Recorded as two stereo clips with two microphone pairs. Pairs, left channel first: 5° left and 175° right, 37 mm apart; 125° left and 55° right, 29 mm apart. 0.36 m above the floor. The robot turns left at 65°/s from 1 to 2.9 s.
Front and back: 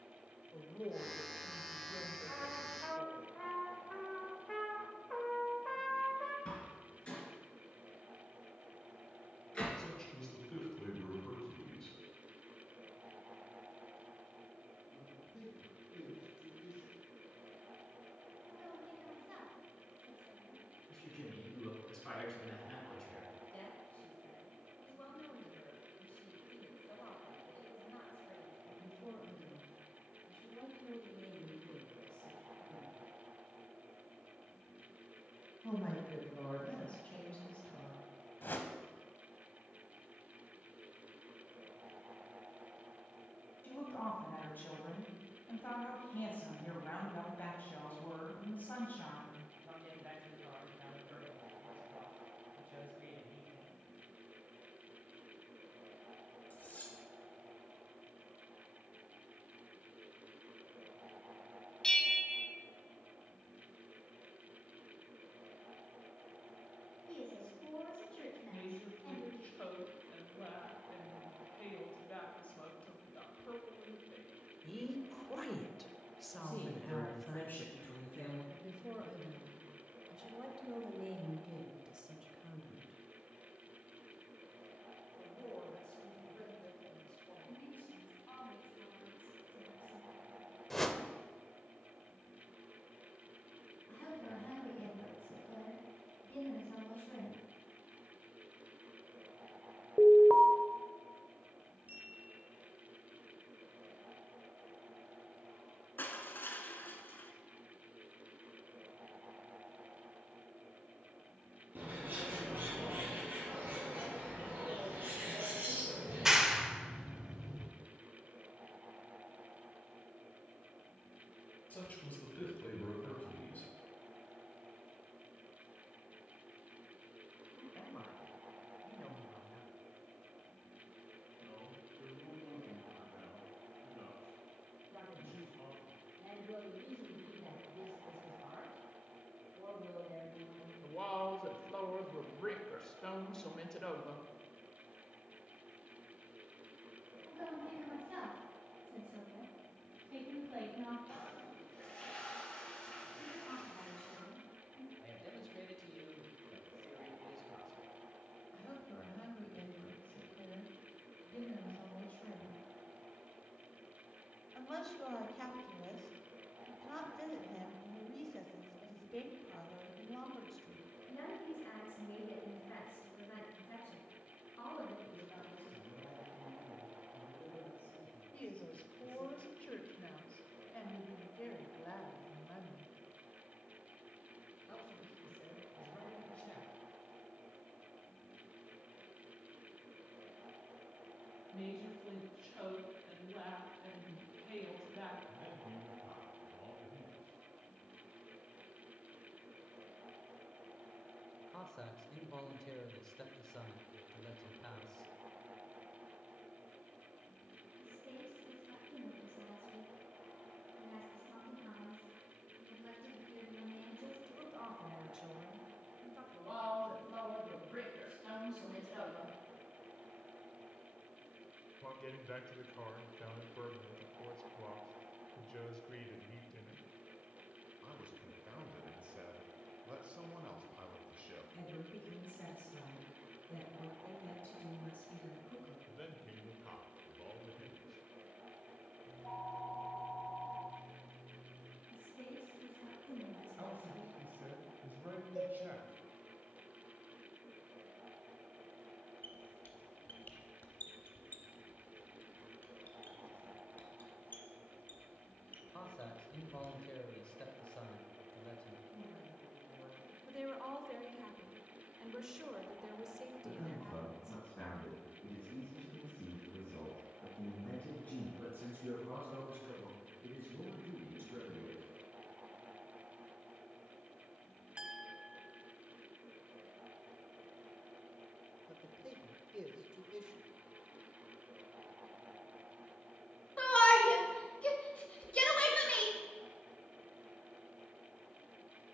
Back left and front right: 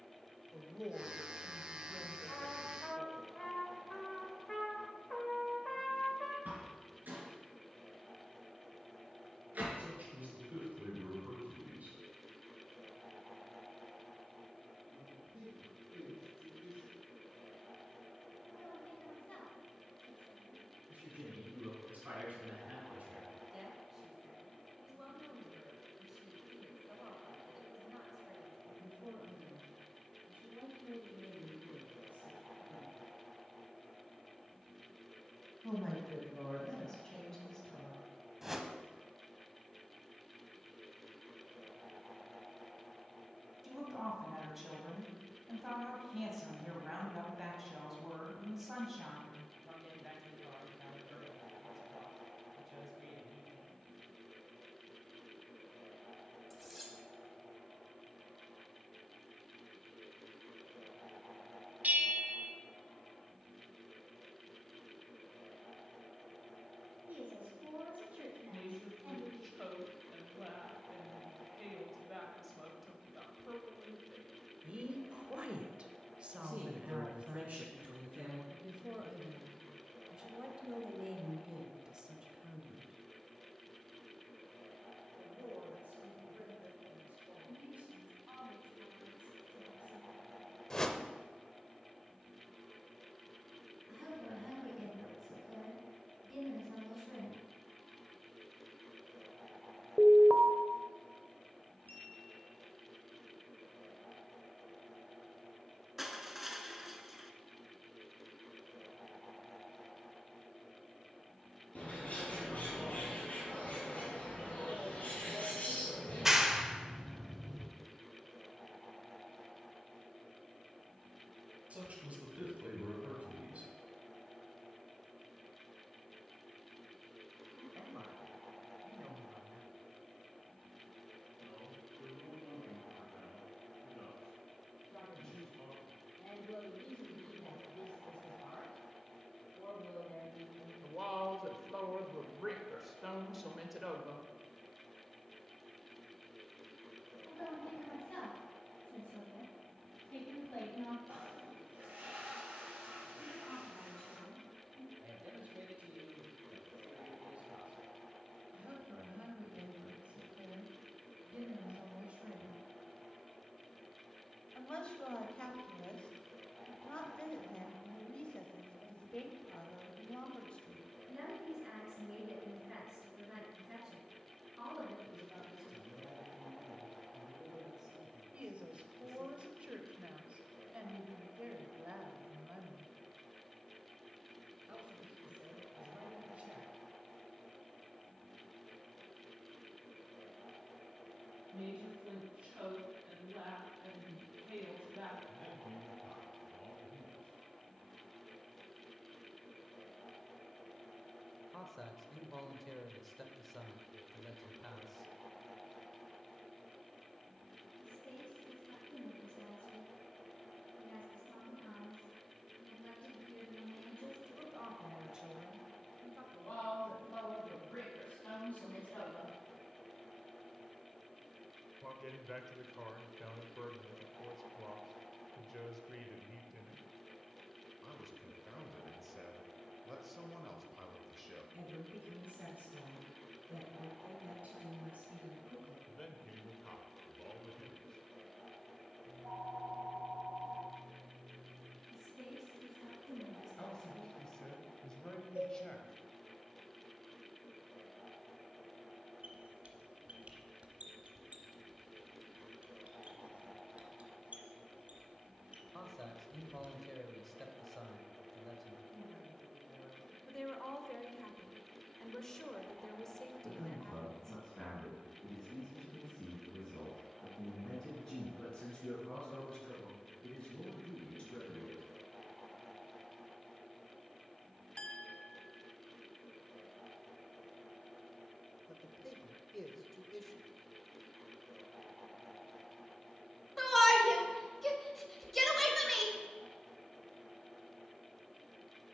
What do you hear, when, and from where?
0.5 s a woman speaking: 25° left, 1.4 m; by 3.3 s 95° right, 1.4 m
2.3 s a trumpet: 115° left, 1.3 m; by 6.3 s 75° left, 1.3 m
6.5 s a door slam: 50° right, 4 m
9.8 s a man speaking: 65° right, 4 m
14.9 s a man speaking: 110° right, 3 m
18.5 s a woman speaking: 135° left, 2.0 m
20.9 s a man speaking: 60° right, 4 m
23.5 s a woman speaking: 25° left, 1.8 m
28.7 s a woman speaking: 55° right, 3 m
35.6 s a woman speaking: 55° left, 3 m
38.4 s a whoosh: 25° left, 0.9 m
43.6 s a woman speaking: 30° left, 2 m
49.6 s a man speaking: 140° right, 2 m
56.5 s cutlery clinking: 40° left, 1.4 m
61.8 s a bell: 65° right, 0.7 m
67.1 s a woman speaking: 55° right, 3 m
68.5 s a woman speaking: 40° left, 1.7 m
74.6 s a woman speaking: 80° right, 1.1 m
76.4 s a man speaking: 25° right, 3.5 m
78.5 s a woman speaking: 110° right, 1.4 m
85.2 s a woman speaking: 55° right, 4.5 m
87.4 s a woman speaking: 20° right, 2.5 m
90.7 s a whoosh: 80° left, 0.7 m
93.9 s a woman speaking: 30° left, 4.5 m
100.0 s an alarm: 105° right, 0.7 m
101.9 s a clink: 140° left, 1.3 m
106.0 s crushing: 30° left, 0.8 m
111.8 s a bird: 155° left, 3 m
116.1 s a clap: 115° right, 0.8 m
121.7 s a man speaking: 30° right, 2 m
127.6 s a man speaking: 20° right, 1.1 m
131.4 s a man speaking: 165° right, 4.5 m
134.9 s a man speaking: 175° left, 3 m
140.8 s a woman speaking: 35° left, 0.8 m
147.3 s a woman speaking: 145° left, 2.5 m
151.1 s a toilet flushing: 55° right, 4.5 m
153.2 s a woman speaking: 70° left, 3 m
155.0 s a man speaking: 75° right, 1.8 m
158.5 s a woman speaking: 25° right, 1.9 m
164.6 s a woman speaking: 85° left, 1.3 m
171.1 s a woman speaking: 15° left, 4 m
175.1 s a man speaking: 25° left, 2.5 m
178.3 s a woman speaking: 25° right, 1.1 m
184.7 s a man speaking: 35° right, 1.9 m
191.5 s a woman speaking: 95° right, 2.5 m
195.3 s a man speaking: 155° right, 4.5 m
201.5 s a man speaking: 50° left, 0.9 m
207.8 s a woman speaking: 170° left, 4.5 m
214.3 s a woman speaking: 110° right, 1.5 m
216.3 s a woman speaking: 120° left, 2.5 m
221.8 s a man speaking: 50° left, 0.9 m
227.8 s a man speaking: 140° right, 1.1 m
231.5 s a woman speaking: 30° right, 4 m
235.9 s a man speaking: 90° left, 1.1 m
239.1 s a phone ringing: 75° right, 3.5 m
241.9 s a woman speaking: 20° left, 4 m
243.6 s a man speaking: 170° right, 1.4 m
245.3 s a cowbell: 100° right, 3 m
249.2 s a squeak: 15° right, 0.8 m
255.7 s a man speaking: 45° left, 1.2 m
258.9 s a woman speaking: 150° right, 2 m
260.3 s a woman speaking: 145° left, 0.8 m
263.4 s a man speaking: 50° left, 3 m
268.4 s a man speaking: straight behind, 4.5 m
274.8 s a clink: 130° left, 0.6 m
278.7 s a man speaking: 160° right, 0.9 m
283.6 s a shout: 45° left, 1.6 m